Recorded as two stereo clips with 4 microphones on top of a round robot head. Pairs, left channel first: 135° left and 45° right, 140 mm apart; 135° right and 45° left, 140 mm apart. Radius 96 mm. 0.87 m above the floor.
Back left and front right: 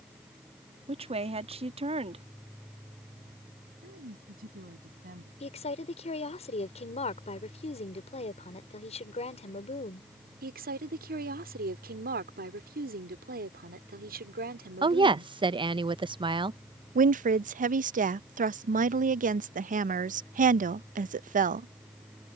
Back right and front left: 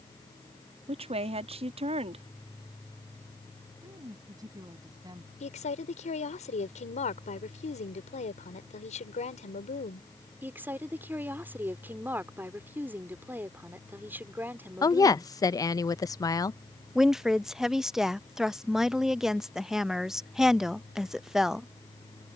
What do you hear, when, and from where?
0.9 s a woman speaking: straight ahead
3.8 s a woman speaking: 25° right
5.4 s a woman speaking: straight behind
10.4 s a woman speaking: 35° right
14.8 s a woman speaking: 80° right
16.9 s a woman speaking: 45° right